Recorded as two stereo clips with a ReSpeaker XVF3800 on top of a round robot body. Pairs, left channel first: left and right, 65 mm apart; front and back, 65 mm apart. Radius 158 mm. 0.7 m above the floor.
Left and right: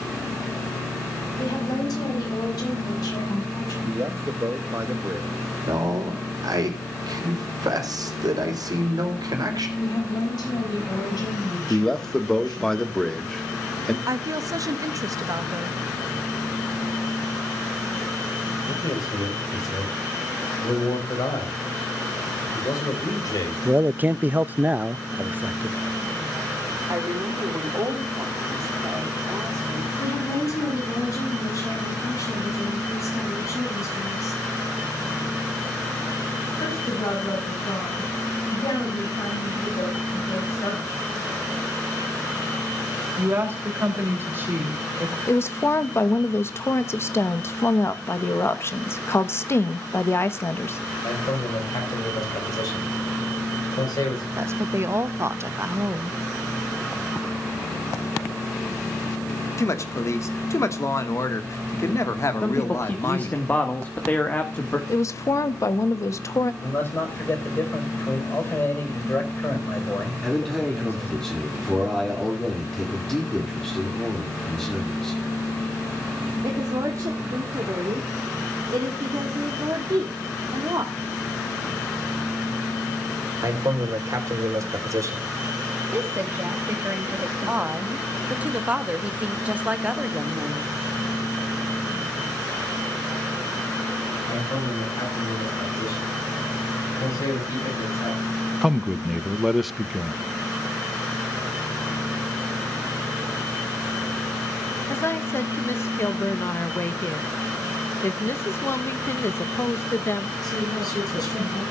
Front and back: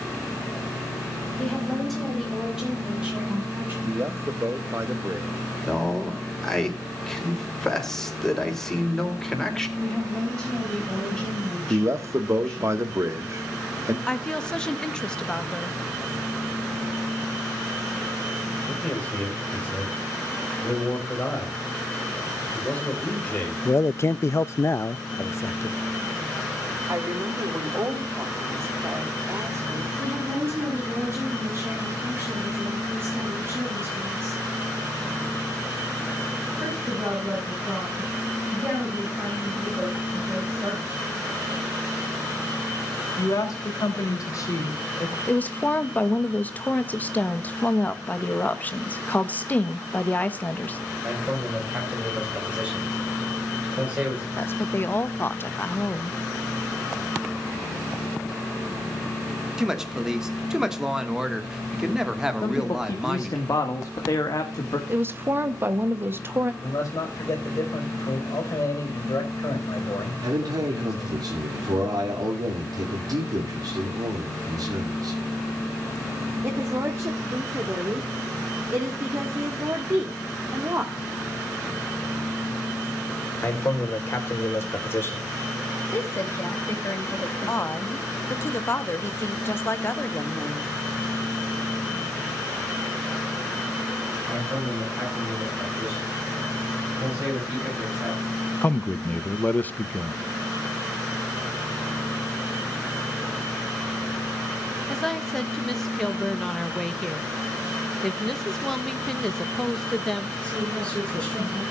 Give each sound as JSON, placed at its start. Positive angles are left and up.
{"t": 1.4, "sound": "a woman speaking", "azimuth_deg": 80, "distance_m": 5.0}
{"t": 3.8, "sound": "a man speaking", "azimuth_deg": -130, "distance_m": 1.4}
{"t": 5.7, "sound": "a man speaking", "azimuth_deg": -85, "distance_m": 3.5}
{"t": 9.8, "sound": "a woman speaking", "azimuth_deg": 80, "distance_m": 6.5}
{"t": 11.7, "sound": "a man speaking", "azimuth_deg": 170, "distance_m": 1.4}
{"t": 14.1, "sound": "a woman speaking", "azimuth_deg": -75, "distance_m": 1.3}
{"t": 18.7, "sound": "a man speaking", "azimuth_deg": 70, "distance_m": 4.5}
{"t": 23.6, "sound": "a man speaking", "azimuth_deg": -35, "distance_m": 0.5}
{"t": 26.9, "sound": "a woman speaking", "azimuth_deg": -130, "distance_m": 4.5}
{"t": 30.0, "sound": "a woman speaking", "azimuth_deg": 125, "distance_m": 9.0}
{"t": 36.6, "sound": "a woman speaking", "azimuth_deg": 110, "distance_m": 7.0}
{"t": 43.2, "sound": "a woman speaking", "azimuth_deg": -30, "distance_m": 3.0}
{"t": 45.3, "sound": "a woman speaking", "azimuth_deg": 55, "distance_m": 1.1}
{"t": 51.0, "sound": "a man speaking", "azimuth_deg": 110, "distance_m": 4.5}
{"t": 54.4, "sound": "a woman speaking", "azimuth_deg": -50, "distance_m": 0.8}
{"t": 59.6, "sound": "a woman speaking", "azimuth_deg": 100, "distance_m": 1.5}
{"t": 62.4, "sound": "a man speaking", "azimuth_deg": 30, "distance_m": 1.7}
{"t": 64.9, "sound": "a woman speaking", "azimuth_deg": 125, "distance_m": 1.0}
{"t": 66.6, "sound": "a man speaking", "azimuth_deg": 35, "distance_m": 4.5}
{"t": 70.2, "sound": "a man speaking", "azimuth_deg": 175, "distance_m": 2.5}
{"t": 76.4, "sound": "a woman speaking", "azimuth_deg": -130, "distance_m": 1.8}
{"t": 83.4, "sound": "a man speaking", "azimuth_deg": -55, "distance_m": 3.5}
{"t": 85.9, "sound": "a woman speaking", "azimuth_deg": -40, "distance_m": 1.6}
{"t": 87.5, "sound": "a woman speaking", "azimuth_deg": -30, "distance_m": 1.2}
{"t": 94.3, "sound": "a man speaking", "azimuth_deg": 110, "distance_m": 9.0}
{"t": 98.6, "sound": "a man speaking", "azimuth_deg": 0, "distance_m": 0.7}
{"t": 104.9, "sound": "a woman speaking", "azimuth_deg": 80, "distance_m": 1.0}
{"t": 110.4, "sound": "a woman speaking", "azimuth_deg": 75, "distance_m": 9.0}